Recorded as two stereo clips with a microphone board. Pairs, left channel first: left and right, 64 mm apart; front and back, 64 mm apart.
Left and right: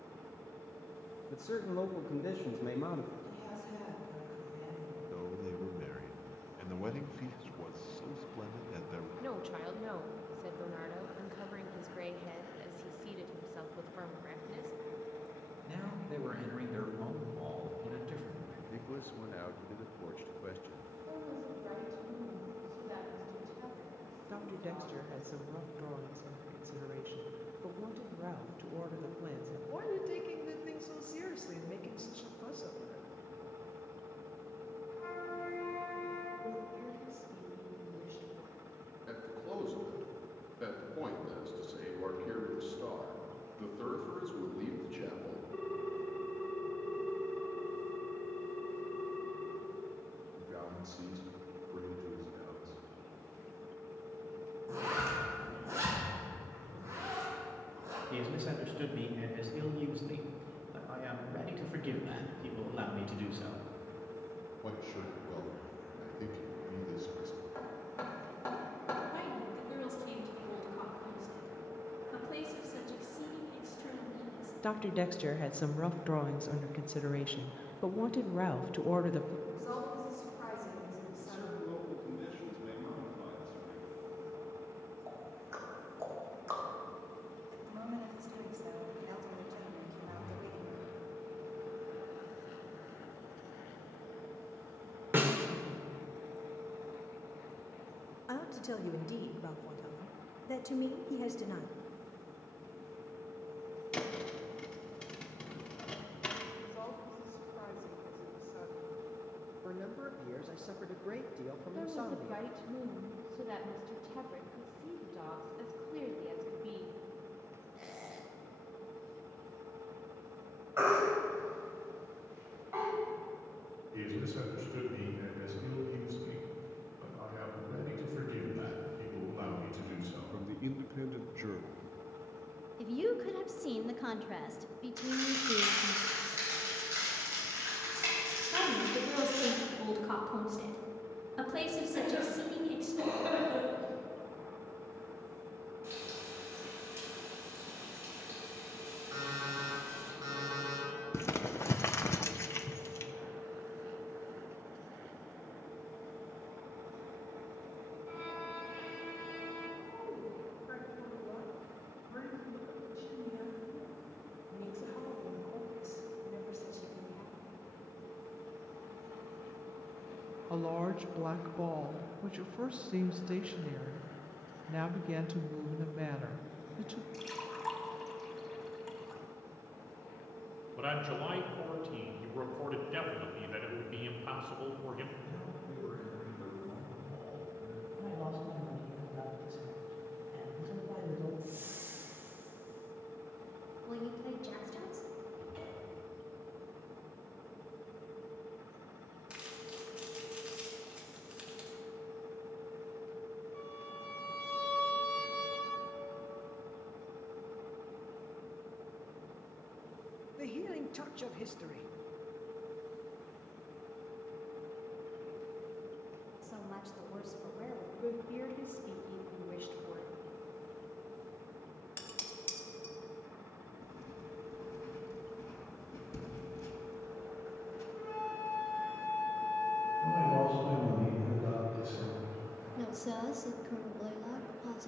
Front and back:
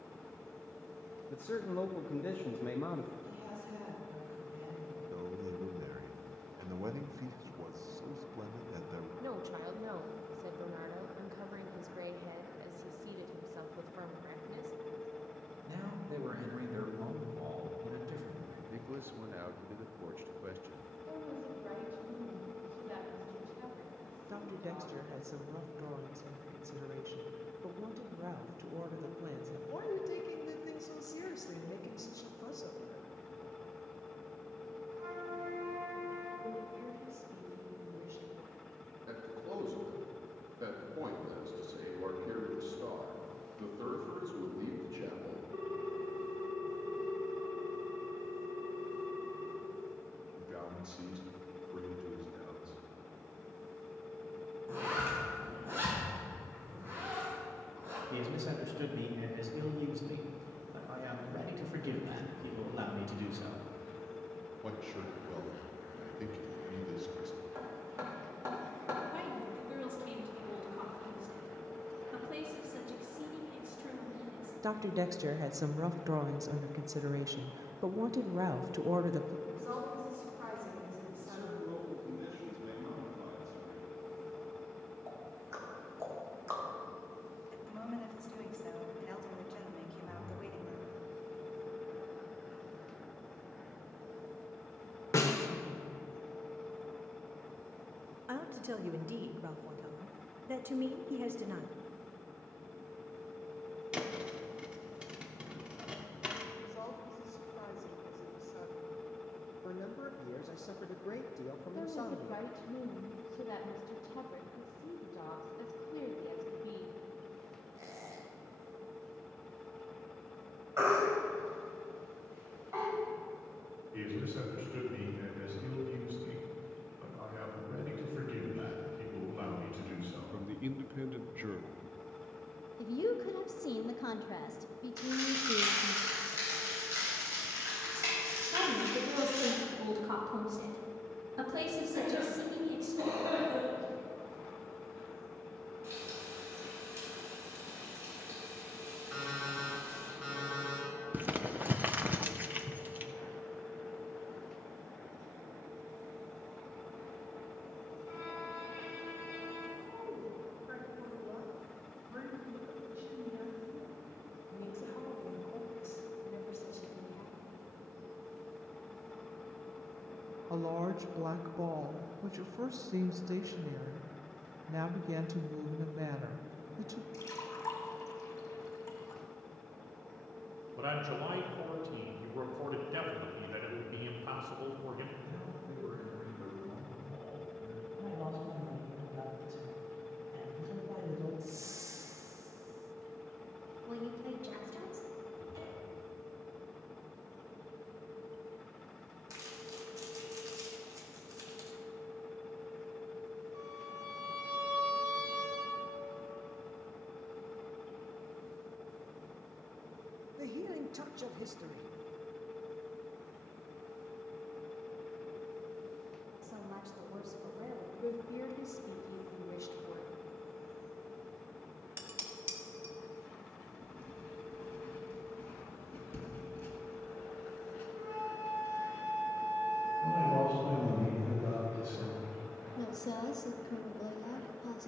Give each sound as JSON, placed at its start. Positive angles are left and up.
{"t": 1.3, "sound": "a man speaking", "azimuth_deg": 55, "distance_m": 0.5}
{"t": 3.2, "sound": "a woman speaking", "azimuth_deg": 135, "distance_m": 4.0}
{"t": 5.1, "sound": "a man speaking", "azimuth_deg": 170, "distance_m": 0.5}
{"t": 9.2, "sound": "a woman speaking", "azimuth_deg": -170, "distance_m": 0.8}
{"t": 15.7, "sound": "a man speaking", "azimuth_deg": -165, "distance_m": 1.4}
{"t": 18.7, "sound": "a man speaking", "azimuth_deg": 140, "distance_m": 0.5}
{"t": 21.1, "sound": "a woman speaking", "azimuth_deg": -120, "distance_m": 3.0}
{"t": 24.3, "sound": "a woman speaking", "azimuth_deg": -145, "distance_m": 0.9}
{"t": 29.7, "sound": "a woman speaking", "azimuth_deg": 20, "distance_m": 1.1}
{"t": 34.9, "sound": "a flute", "azimuth_deg": 150, "distance_m": 5.0}
{"t": 36.4, "sound": "a woman speaking", "azimuth_deg": -140, "distance_m": 1.8}
{"t": 39.1, "sound": "a man speaking", "azimuth_deg": -175, "distance_m": 2.0}
{"t": 45.5, "sound": "a ringtone", "azimuth_deg": 165, "distance_m": 2.0}
{"t": 50.4, "sound": "a man speaking", "azimuth_deg": -105, "distance_m": 2.5}
{"t": 54.7, "sound": "a zipper", "azimuth_deg": -130, "distance_m": 3.5}
{"t": 58.1, "sound": "a man speaking", "azimuth_deg": -155, "distance_m": 1.7}
{"t": 64.6, "sound": "a man speaking", "azimuth_deg": 95, "distance_m": 1.8}
{"t": 67.5, "sound": "hammering", "azimuth_deg": 140, "distance_m": 3.0}
{"t": 69.1, "sound": "a woman speaking", "azimuth_deg": 120, "distance_m": 2.5}
{"t": 74.6, "sound": "a woman speaking", "azimuth_deg": 160, "distance_m": 0.5}
{"t": 79.5, "sound": "a woman speaking", "azimuth_deg": 130, "distance_m": 4.0}
{"t": 81.2, "sound": "a man speaking", "azimuth_deg": 165, "distance_m": 3.5}
{"t": 85.1, "sound": "ticking", "azimuth_deg": -135, "distance_m": 1.9}
{"t": 87.5, "sound": "a woman speaking", "azimuth_deg": -80, "distance_m": 1.6}
{"t": 90.0, "sound": "a splash", "azimuth_deg": 60, "distance_m": 1.3}
{"t": 95.1, "sound": "a snare drum", "azimuth_deg": -35, "distance_m": 1.1}
{"t": 98.3, "sound": "a woman speaking", "azimuth_deg": 125, "distance_m": 0.8}
{"t": 103.9, "sound": "a thud", "azimuth_deg": 135, "distance_m": 1.0}
{"t": 106.5, "sound": "a woman speaking", "azimuth_deg": 35, "distance_m": 1.2}
{"t": 109.6, "sound": "a man speaking", "azimuth_deg": -20, "distance_m": 0.5}
{"t": 111.7, "sound": "a woman speaking", "azimuth_deg": -5, "distance_m": 0.8}
{"t": 117.8, "sound": "a squeak", "azimuth_deg": -165, "distance_m": 1.4}
{"t": 120.8, "sound": "a baby crying", "azimuth_deg": -140, "distance_m": 3.5}
{"t": 123.9, "sound": "a man speaking", "azimuth_deg": -120, "distance_m": 3.5}
{"t": 130.3, "sound": "a man speaking", "azimuth_deg": -125, "distance_m": 0.5}
{"t": 132.8, "sound": "a woman speaking", "azimuth_deg": 0, "distance_m": 0.7}
{"t": 135.0, "sound": "a crack", "azimuth_deg": -140, "distance_m": 5.0}
{"t": 138.5, "sound": "a woman speaking", "azimuth_deg": -175, "distance_m": 1.9}
{"t": 141.9, "sound": "a cough", "azimuth_deg": -160, "distance_m": 3.0}
{"t": 145.8, "sound": "frying", "azimuth_deg": -135, "distance_m": 3.5}
{"t": 149.1, "sound": "an alarm clock", "azimuth_deg": -110, "distance_m": 4.5}
{"t": 151.1, "sound": "crumpling", "azimuth_deg": 125, "distance_m": 0.6}
{"t": 158.0, "sound": "a violin", "azimuth_deg": -145, "distance_m": 5.0}
{"t": 159.8, "sound": "a woman speaking", "azimuth_deg": 125, "distance_m": 2.5}
{"t": 164.5, "sound": "a woman speaking", "azimuth_deg": 45, "distance_m": 1.7}
{"t": 170.5, "sound": "a woman speaking", "azimuth_deg": -160, "distance_m": 0.6}
{"t": 177.1, "sound": "a splash", "azimuth_deg": 5, "distance_m": 1.5}
{"t": 180.8, "sound": "a man speaking", "azimuth_deg": -165, "distance_m": 1.4}
{"t": 185.2, "sound": "a man speaking", "azimuth_deg": 130, "distance_m": 3.0}
{"t": 187.9, "sound": "a man speaking", "azimuth_deg": -150, "distance_m": 5.5}
{"t": 191.4, "sound": "a whoosh", "azimuth_deg": -145, "distance_m": 0.6}
{"t": 193.9, "sound": "a woman speaking", "azimuth_deg": 125, "distance_m": 2.5}
{"t": 195.4, "sound": "a cupboard door", "azimuth_deg": -165, "distance_m": 5.0}
{"t": 199.3, "sound": "crumpling", "azimuth_deg": -160, "distance_m": 1.9}
{"t": 203.5, "sound": "a violin", "azimuth_deg": 145, "distance_m": 4.0}
{"t": 210.4, "sound": "a man speaking", "azimuth_deg": 165, "distance_m": 0.7}
{"t": 216.4, "sound": "a woman speaking", "azimuth_deg": 180, "distance_m": 1.5}
{"t": 217.9, "sound": "a woman speaking", "azimuth_deg": 30, "distance_m": 1.0}
{"t": 222.0, "sound": "dishes clattering", "azimuth_deg": 140, "distance_m": 1.1}
{"t": 223.8, "sound": "writing", "azimuth_deg": 55, "distance_m": 1.8}
{"t": 227.9, "sound": "a flute", "azimuth_deg": 165, "distance_m": 5.0}
{"t": 230.0, "sound": "a man speaking", "azimuth_deg": -140, "distance_m": 4.0}
{"t": 232.8, "sound": "a woman speaking", "azimuth_deg": 0, "distance_m": 0.9}